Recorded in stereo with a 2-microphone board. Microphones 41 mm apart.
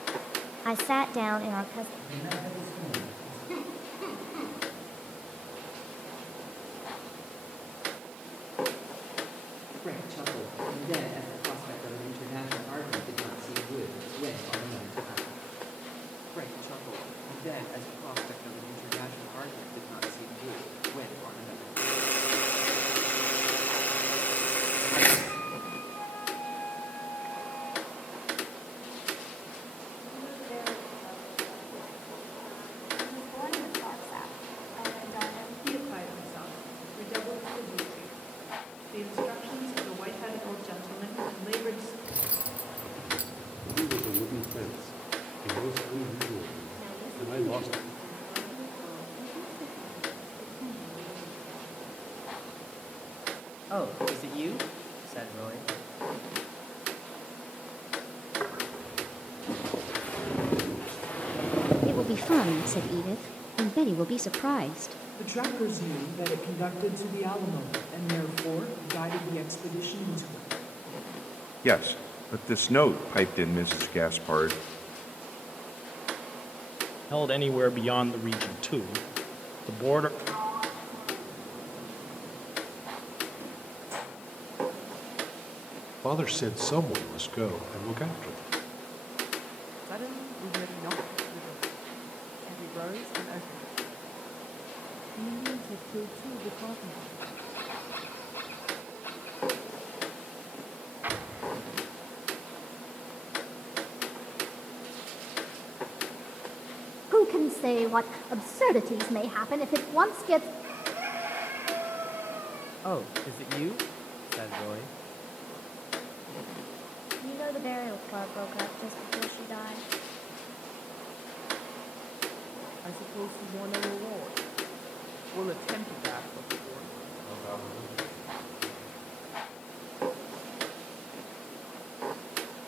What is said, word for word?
I sat down in our cousin. Frank chuckled, and then, as the prospect of an international argument did not seem good, went on another tack. Frank chuckled, and then, as the prospect of an international argument did not seem good, went on another tack. Oh, is it you? Said Roy. It will be fun, said Edith, and Betty will be surprised. The trackers knew that it conducted to the Alamo, and therefore guided the expedition into it. Yes, but this note, piped in Missus Gaspard, held anywhere beyond the region two, the border... Father said someone must go and look after them. Suddenly, we heard a knock at the door, and we rose and opened it. The Indians had killed two of the carpenters. Who can say what absurdities may happen if it once gets... Oh, is it you? Said Roy. You know the burial club broke up just before she died. I suppose she won a reward. We'll attempt that before.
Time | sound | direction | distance
0.7 | a woman speaking | 10° left (ahead or behind) | 0.8 m
2.0 | a man speaking | 80° right | 7 m
3.5 | laughter | 10° left (ahead or behind) | 4 m
9.8 | a woman speaking | 5° right (ahead or behind) | 3 m
16.4 | a woman speaking | 80° left | 2.5 m
21.8 | a buzzer | 50° left (ahead or behind) | 2.5 m
25.3 | a flute | 65° left (ahead or behind) | 3 m
30.0 | a woman speaking | 60° left (ahead or behind) | 2.5 m
33.0 | a woman speaking | 65° left (ahead or behind) | 3 m
35.6 | a woman speaking | 5° right (ahead or behind) | 4 m
42.0 | cutlery clinking | 40° right (ahead or behind) | 1.6 m
43.8 | a man speaking | 10° left (ahead or behind) | 2.5 m
46.8 | a woman speaking | 65° right (ahead or behind) | 3 m
53.7 | a man speaking | 5° left (ahead or behind) | 2 m
58.4 | footsteps | 55° left (ahead or behind) | 7.5 m
61.9 | a woman speaking | 20° left (ahead or behind) | 0.5 m
65.2 | a woman speaking | 85° left | 3 m
71.6 | a man speaking | 75° left (ahead or behind) | 0.9 m
77.1 | a man speaking | 25° left (ahead or behind) | 0.8 m
80.2 | a sliding door | 85° right | 1.4 m
86.0 | a man speaking | 15° left (ahead or behind) | 1.3 m
89.9 | a woman speaking | 65° right (ahead or behind) | 1.3 m
95.2 | a woman speaking | 75° left (ahead or behind) | 1.2 m
97.2 | a squeak | 65° left (ahead or behind) | 4 m
101.0 | an explosion | 50° right (ahead or behind) | 1.4 m
107.1 | a woman speaking | 5° left (ahead or behind) | 0.6 m
110.6 | a bird | 75° right (ahead or behind) | 0.8 m
112.8 | a man speaking | 45° left (ahead or behind) | 0.8 m
117.2 | a woman speaking | 60° left (ahead or behind) | 1.3 m
122.8 | a woman speaking | 55° right (ahead or behind) | 1.3 m
127.2 | a man speaking | 40° left (ahead or behind) | 5 m